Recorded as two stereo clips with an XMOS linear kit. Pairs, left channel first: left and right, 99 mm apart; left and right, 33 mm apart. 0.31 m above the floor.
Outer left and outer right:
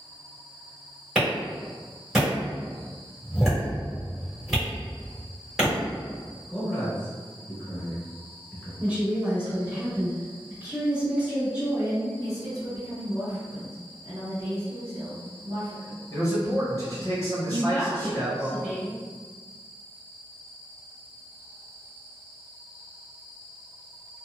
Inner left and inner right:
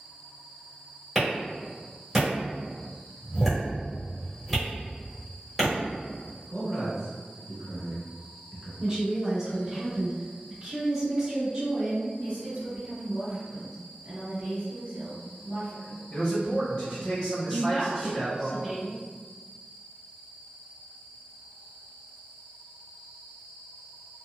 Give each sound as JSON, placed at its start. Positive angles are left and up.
{"t": 1.1, "sound": "a clap", "side_deg": -5, "distance_m": 1.3}
{"t": 6.5, "sound": "a man speaking", "side_deg": 15, "distance_m": 1.1}
{"t": 8.8, "sound": "a woman speaking", "side_deg": -15, "distance_m": 0.8}
{"t": 12.2, "sound": "a woman speaking", "side_deg": -35, "distance_m": 1.4}
{"t": 16.1, "sound": "a man speaking", "side_deg": 30, "distance_m": 1.8}
{"t": 17.5, "sound": "a woman speaking", "side_deg": 10, "distance_m": 1.0}